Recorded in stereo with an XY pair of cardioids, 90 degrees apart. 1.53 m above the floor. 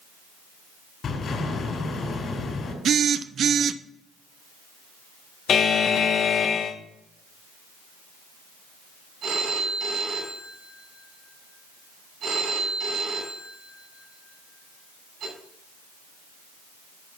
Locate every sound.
1.0 s an explosion: 60° left, 4 m
2.9 s a phone buzzing: 65° right, 0.6 m
5.5 s a buzzer: 70° left, 1.4 m
9.2 s a phone ringing: 70° right, 6 m